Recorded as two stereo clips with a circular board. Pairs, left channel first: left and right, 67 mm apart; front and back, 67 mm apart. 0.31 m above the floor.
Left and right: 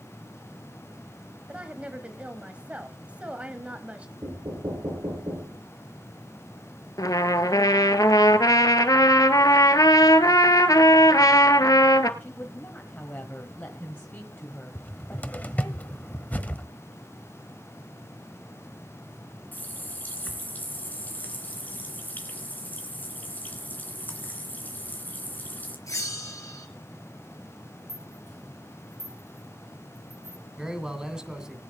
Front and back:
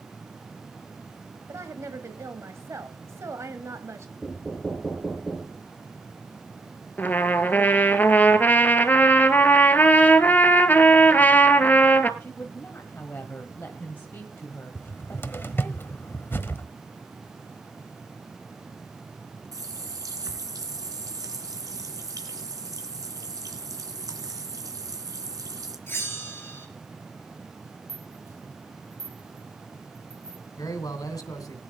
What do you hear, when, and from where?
1.5 s a woman speaking: 155° right, 1.3 m
4.2 s knocking: 85° right, 9 m
7.0 s a trumpet: 65° left, 1.1 m
12.2 s a woman speaking: 45° left, 1.7 m
14.8 s a cupboard door: 35° left, 0.9 m
19.5 s a running tap: 155° left, 2.5 m
25.9 s a bell: 55° left, 2.5 m
27.9 s a rattle: 150° left, 6.5 m
30.6 s a man speaking: 10° right, 2 m